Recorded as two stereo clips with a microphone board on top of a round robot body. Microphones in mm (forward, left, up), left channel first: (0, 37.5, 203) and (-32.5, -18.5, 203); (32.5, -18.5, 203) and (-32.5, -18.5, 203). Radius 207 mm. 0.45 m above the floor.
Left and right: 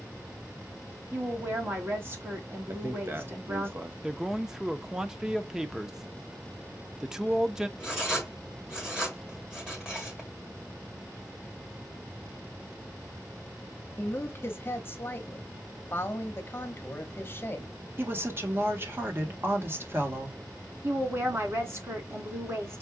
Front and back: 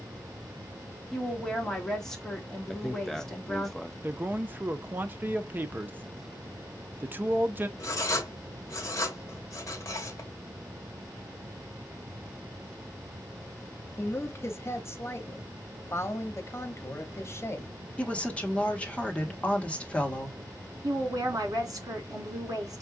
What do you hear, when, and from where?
1.1 s a woman speaking: 80° right, 1.7 m
2.7 s a man speaking: 85° right, 0.8 m
4.0 s a man speaking: 165° left, 0.8 m
7.8 s writing: 45° right, 1.5 m
14.0 s a woman speaking: 25° left, 1.1 m
18.0 s a woman speaking: 70° right, 1.4 m
20.8 s a woman speaking: 165° right, 2 m